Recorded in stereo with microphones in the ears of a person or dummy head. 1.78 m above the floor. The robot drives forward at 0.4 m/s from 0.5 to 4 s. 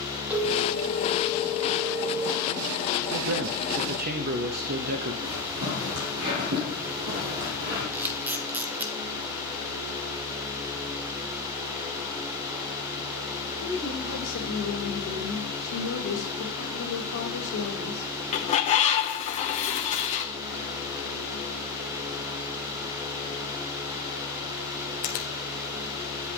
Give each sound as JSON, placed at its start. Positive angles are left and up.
{"t": 0.3, "sound": "a phone ringing", "side_deg": -10, "distance_m": 3.5}
{"t": 3.1, "sound": "a man speaking", "side_deg": -70, "distance_m": 0.6}
{"t": 5.2, "sound": "footsteps", "side_deg": -50, "distance_m": 3.0}
{"t": 7.9, "sound": "a camera shutter", "side_deg": -10, "distance_m": 0.6}
{"t": 13.6, "sound": "a woman speaking", "side_deg": 65, "distance_m": 2.5}
{"t": 18.3, "sound": "a bird", "side_deg": 35, "distance_m": 1.2}
{"t": 25.0, "sound": "a finger snap", "side_deg": 45, "distance_m": 0.9}